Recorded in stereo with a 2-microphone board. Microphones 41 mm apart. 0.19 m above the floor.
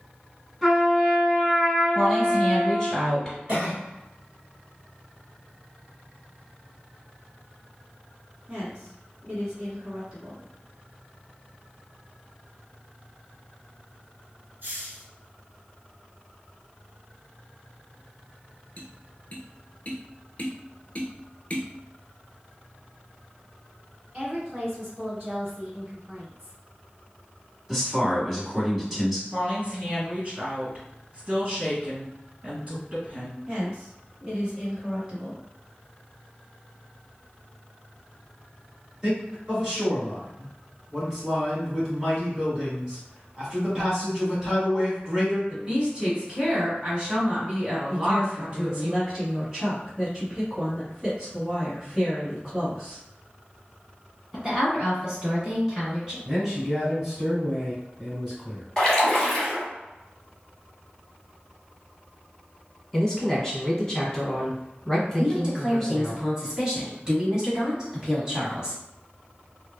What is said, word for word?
Ronnie's hand reached out. Hence, it is incorruptible. Every place was full of jealousy and complaints. Thus far, it was according to Tim's... Ronnie's hand reached out, still shaken, and took the pen. Hence, it is incorruptible. Think of a shoreline, once lined with mighty buildings, after the passage of a tidal wave greater... The beast takes care I shall not be at a loss to selecting your chuck, that you pick one that fits the wire fairly close. At the outer office door, they encountered Jim. Then she gathered stern way and was clear. In this connection, read the chapter on right thinking. We need to declare things upon suspicion. Do we, Mister Gaunt? Appealed Charles.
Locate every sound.
0.6 s a trumpet: centre (ahead or behind), 1.1 m
1.9 s a woman speaking: 10° left (ahead or behind), 1.3 m
3.5 s a cough: 30° right (ahead or behind), 1.4 m
8.5 s a woman speaking: 25° right (ahead or behind), 1.4 m
14.6 s a hiss: 55° right (ahead or behind), 1.2 m
18.8 s tapping: 35° left (ahead or behind), 0.7 m
24.1 s a woman speaking: 15° right (ahead or behind), 1.8 m
27.7 s a man speaking: 5° right (ahead or behind), 1.5 m
29.3 s a woman speaking: 35° right (ahead or behind), 2.0 m
33.5 s a woman speaking: 25° right (ahead or behind), 1.6 m
39.0 s a man speaking: 20° right (ahead or behind), 1.8 m
45.5 s a woman speaking: 30° right (ahead or behind), 1.7 m
47.9 s a woman speaking: 15° right (ahead or behind), 1.1 m
54.3 s a woman speaking: 15° right (ahead or behind), 2.0 m
56.2 s a man speaking: 5° right (ahead or behind), 1.8 m
58.8 s a splash: 15° left (ahead or behind), 1.3 m
62.9 s a man speaking: 15° left (ahead or behind), 1.2 m
65.1 s a woman speaking: 20° right (ahead or behind), 1.1 m